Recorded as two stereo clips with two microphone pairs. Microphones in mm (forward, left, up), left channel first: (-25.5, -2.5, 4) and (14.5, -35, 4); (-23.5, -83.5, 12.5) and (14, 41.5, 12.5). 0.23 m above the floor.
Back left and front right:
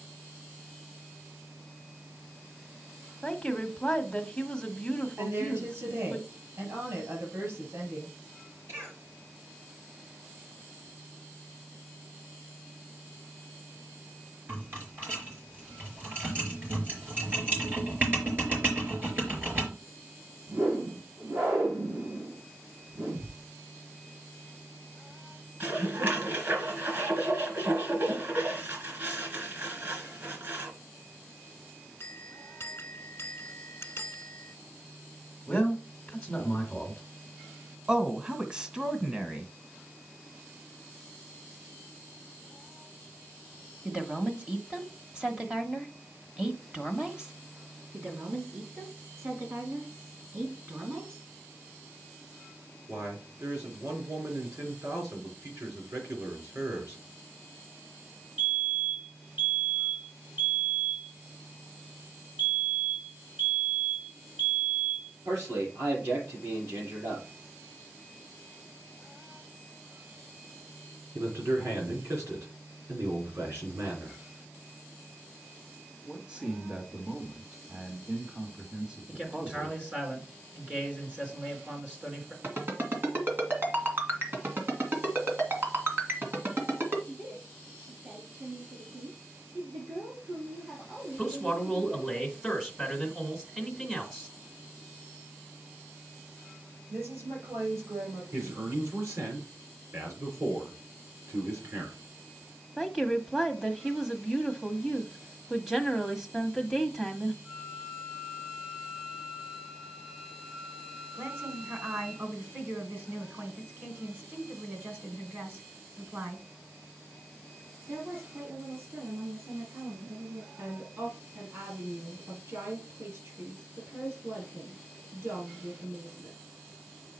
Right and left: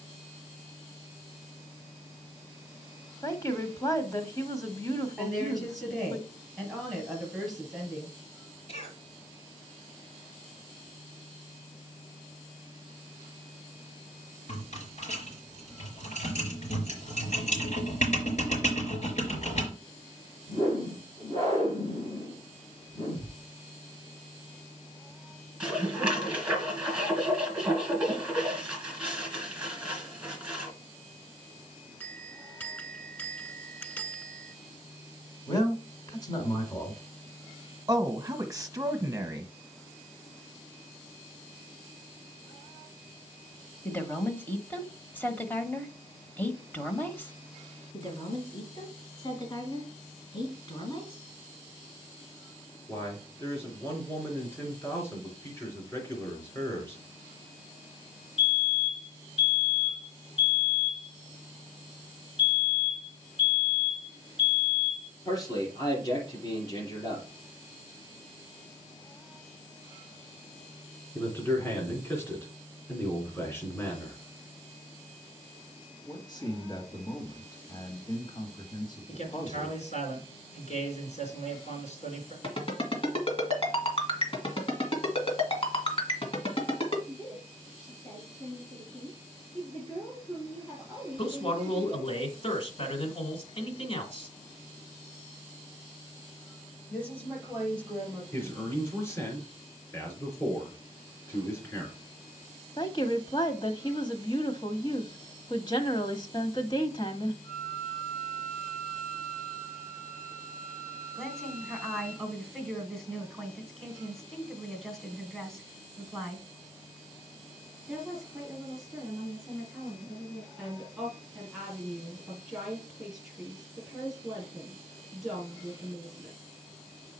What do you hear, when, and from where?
3.2 s a woman speaking: 150° right, 1.2 m
5.2 s a woman speaking: 20° right, 4.5 m
8.7 s a cough: 70° right, 4 m
14.5 s a rattle: 85° right, 4 m
20.5 s a whoosh: 45° right, 5 m
25.6 s dishes clattering: 10° right, 2 m
32.0 s a bell: straight behind, 0.9 m
35.5 s a man speaking: 125° right, 1.7 m
37.9 s a man speaking: 25° left, 1.3 m
43.9 s a woman speaking: 65° right, 1.1 m
47.9 s a woman speaking: 55° right, 3 m
52.9 s a man speaking: 40° right, 4 m
58.4 s a fire alarm: 90° right, 3 m
65.2 s a man speaking: 45° right, 4.5 m
71.2 s a man speaking: 35° right, 3 m
76.0 s a man speaking: 95° right, 1.6 m
79.1 s a man speaking: 95° right, 4 m
82.4 s a ringtone: 75° right, 1.9 m
87.1 s a woman speaking: 50° right, 4.5 m
91.2 s a man speaking: 120° right, 2.0 m
96.9 s a woman speaking: 25° right, 6 m
98.3 s a man speaking: 35° right, 4.5 m
102.8 s a woman speaking: 120° right, 1.3 m
107.4 s a flute: 120° right, 1.7 m
111.2 s a woman speaking: 20° right, 2 m
117.9 s a woman speaking: 15° right, 4 m
120.6 s a woman speaking: 10° right, 4.5 m